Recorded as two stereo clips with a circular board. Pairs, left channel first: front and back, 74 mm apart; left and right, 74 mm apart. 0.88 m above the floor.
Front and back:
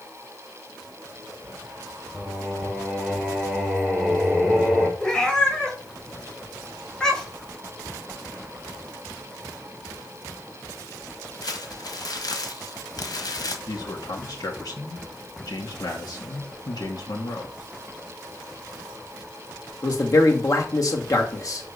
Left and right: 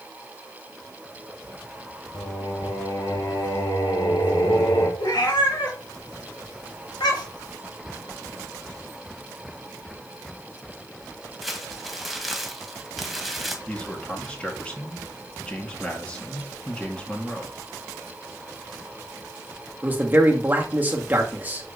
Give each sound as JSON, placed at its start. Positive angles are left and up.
{"t": 2.1, "sound": "singing", "azimuth_deg": 90, "distance_m": 1.8}
{"t": 5.0, "sound": "a cat meowing", "azimuth_deg": 80, "distance_m": 1.7}
{"t": 11.4, "sound": "crumpling", "azimuth_deg": 0, "distance_m": 1.2}
{"t": 13.7, "sound": "a man speaking", "azimuth_deg": 20, "distance_m": 1.9}
{"t": 19.8, "sound": "a man speaking", "azimuth_deg": -25, "distance_m": 1.5}